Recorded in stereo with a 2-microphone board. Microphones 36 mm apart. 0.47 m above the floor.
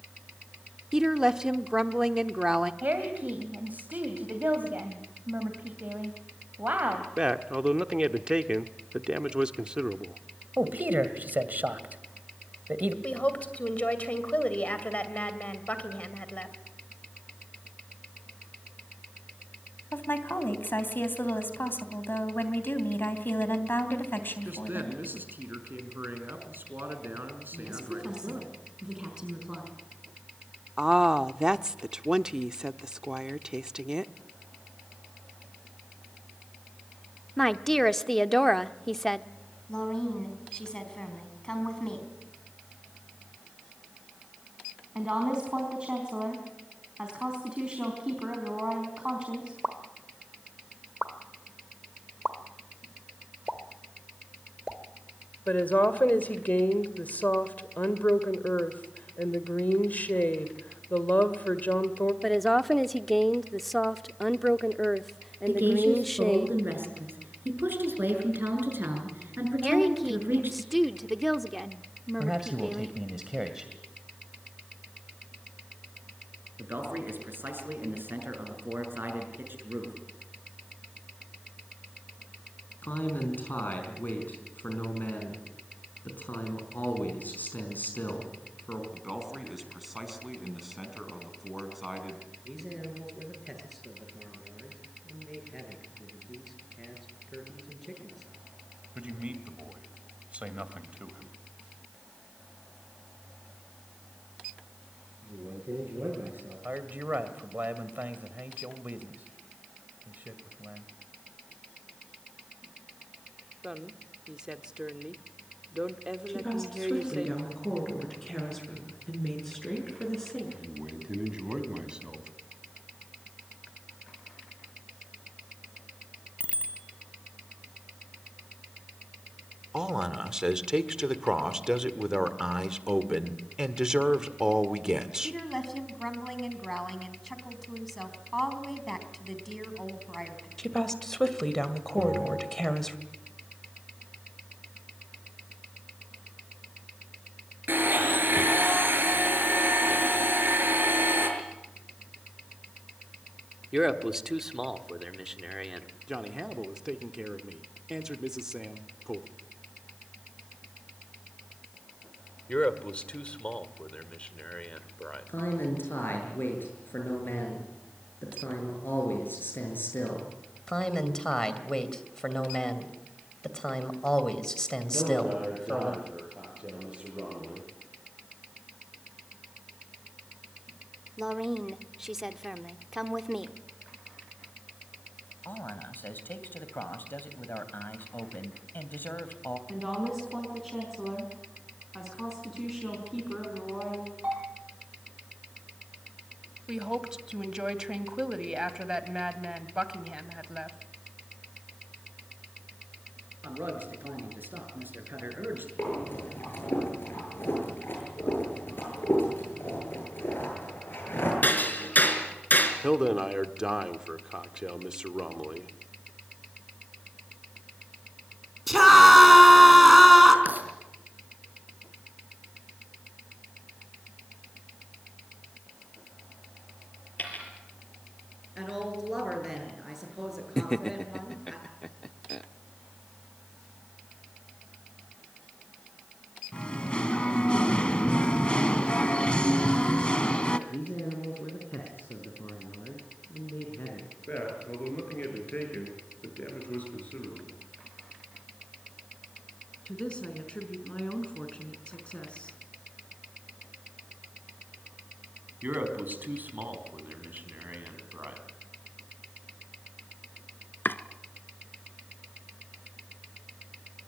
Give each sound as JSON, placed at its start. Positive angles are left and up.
{"t": 0.9, "sound": "a woman speaking", "side_deg": -20, "distance_m": 0.9}
{"t": 2.8, "sound": "a woman speaking", "side_deg": -60, "distance_m": 2.5}
{"t": 7.2, "sound": "a man speaking", "side_deg": -25, "distance_m": 0.9}
{"t": 10.6, "sound": "a man speaking", "side_deg": -60, "distance_m": 1.9}
{"t": 13.0, "sound": "a woman speaking", "side_deg": 45, "distance_m": 2.5}
{"t": 19.9, "sound": "a woman speaking", "side_deg": 70, "distance_m": 3.0}
{"t": 24.4, "sound": "a man speaking", "side_deg": -70, "distance_m": 4.0}
{"t": 27.5, "sound": "a woman speaking", "side_deg": -20, "distance_m": 5.5}
{"t": 30.8, "sound": "a woman speaking", "side_deg": -20, "distance_m": 0.7}
{"t": 37.4, "sound": "a woman speaking", "side_deg": 10, "distance_m": 0.7}
{"t": 39.7, "sound": "a woman speaking", "side_deg": 25, "distance_m": 4.5}
{"t": 45.0, "sound": "a woman speaking", "side_deg": -25, "distance_m": 4.0}
{"t": 49.6, "sound": "a pop", "side_deg": -20, "distance_m": 1.8}
{"t": 55.5, "sound": "a woman speaking", "side_deg": 50, "distance_m": 1.9}
{"t": 62.2, "sound": "a woman speaking", "side_deg": 5, "distance_m": 0.7}
{"t": 65.5, "sound": "a woman speaking", "side_deg": -80, "distance_m": 7.0}
{"t": 69.6, "sound": "a woman speaking", "side_deg": -5, "distance_m": 0.8}
{"t": 72.2, "sound": "a man speaking", "side_deg": -15, "distance_m": 1.8}
{"t": 76.6, "sound": "a man speaking", "side_deg": -75, "distance_m": 7.0}
{"t": 82.8, "sound": "a man speaking", "side_deg": 55, "distance_m": 5.0}
{"t": 88.9, "sound": "a man speaking", "side_deg": -5, "distance_m": 5.0}
{"t": 92.4, "sound": "a man speaking", "side_deg": 0, "distance_m": 8.5}
{"t": 99.0, "sound": "a man speaking", "side_deg": -40, "distance_m": 2.0}
{"t": 105.2, "sound": "a man speaking", "side_deg": -75, "distance_m": 7.5}
{"t": 106.6, "sound": "a man speaking", "side_deg": -55, "distance_m": 2.5}
{"t": 113.6, "sound": "a woman speaking", "side_deg": -25, "distance_m": 1.2}
{"t": 116.3, "sound": "a woman speaking", "side_deg": 10, "distance_m": 7.0}
{"t": 120.5, "sound": "a man speaking", "side_deg": -25, "distance_m": 3.5}
{"t": 126.4, "sound": "a bicycle bell", "side_deg": -35, "distance_m": 2.5}
{"t": 129.7, "sound": "a man speaking", "side_deg": -20, "distance_m": 1.7}
{"t": 135.2, "sound": "a woman speaking", "side_deg": 5, "distance_m": 3.5}
{"t": 140.6, "sound": "a woman speaking", "side_deg": 10, "distance_m": 2.0}
{"t": 142.0, "sound": "a bell", "side_deg": -35, "distance_m": 9.0}
{"t": 147.7, "sound": "a blender", "side_deg": -85, "distance_m": 7.0}
{"t": 153.7, "sound": "a man speaking", "side_deg": -15, "distance_m": 1.4}
{"t": 156.1, "sound": "a man speaking", "side_deg": -15, "distance_m": 1.3}
{"t": 162.5, "sound": "a man speaking", "side_deg": 35, "distance_m": 1.6}
{"t": 165.3, "sound": "a man speaking", "side_deg": 75, "distance_m": 6.5}
{"t": 170.7, "sound": "a man speaking", "side_deg": 20, "distance_m": 2.5}
{"t": 174.9, "sound": "a man speaking", "side_deg": -25, "distance_m": 9.0}
{"t": 181.2, "sound": "a woman speaking", "side_deg": -15, "distance_m": 1.1}
{"t": 185.4, "sound": "a man speaking", "side_deg": 70, "distance_m": 3.0}
{"t": 189.7, "sound": "a woman speaking", "side_deg": 0, "distance_m": 5.5}
{"t": 194.2, "sound": "a bell", "side_deg": -40, "distance_m": 9.5}
{"t": 196.7, "sound": "a woman speaking", "side_deg": -20, "distance_m": 2.0}
{"t": 203.4, "sound": "a man speaking", "side_deg": -70, "distance_m": 7.0}
{"t": 205.8, "sound": "breathing", "side_deg": 80, "distance_m": 9.0}
{"t": 211.4, "sound": "hammering", "side_deg": 55, "distance_m": 3.5}
{"t": 212.8, "sound": "a man speaking", "side_deg": -20, "distance_m": 1.4}
{"t": 218.7, "sound": "a scream", "side_deg": 0, "distance_m": 4.5}
{"t": 220.4, "sound": "writing", "side_deg": -60, "distance_m": 4.5}
{"t": 227.2, "sound": "a dropped coin", "side_deg": 55, "distance_m": 6.0}
{"t": 228.6, "sound": "a woman speaking", "side_deg": -10, "distance_m": 8.5}
{"t": 230.6, "sound": "laughter", "side_deg": 20, "distance_m": 0.7}
{"t": 236.5, "sound": "singing", "side_deg": 30, "distance_m": 1.6}
{"t": 240.7, "sound": "a man speaking", "side_deg": 75, "distance_m": 4.5}
{"t": 244.3, "sound": "a man speaking", "side_deg": 50, "distance_m": 8.5}
{"t": 249.8, "sound": "a woman speaking", "side_deg": 30, "distance_m": 5.0}
{"t": 255.6, "sound": "a man speaking", "side_deg": -60, "distance_m": 4.5}
{"t": 260.9, "sound": "chopping", "side_deg": 75, "distance_m": 1.1}